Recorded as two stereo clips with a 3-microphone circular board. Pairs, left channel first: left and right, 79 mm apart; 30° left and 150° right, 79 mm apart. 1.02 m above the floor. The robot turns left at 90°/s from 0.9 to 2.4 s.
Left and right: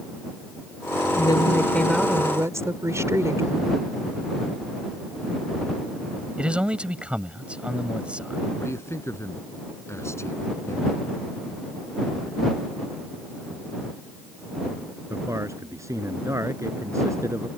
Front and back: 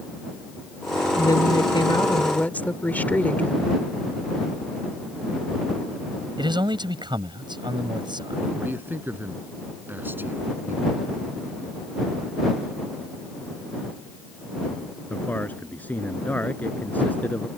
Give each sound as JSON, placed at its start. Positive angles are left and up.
{"t": 1.1, "sound": "a woman speaking", "azimuth_deg": 75}
{"t": 6.4, "sound": "a man speaking", "azimuth_deg": -165}
{"t": 8.6, "sound": "a man speaking", "azimuth_deg": 145}
{"t": 15.1, "sound": "a man speaking", "azimuth_deg": -40}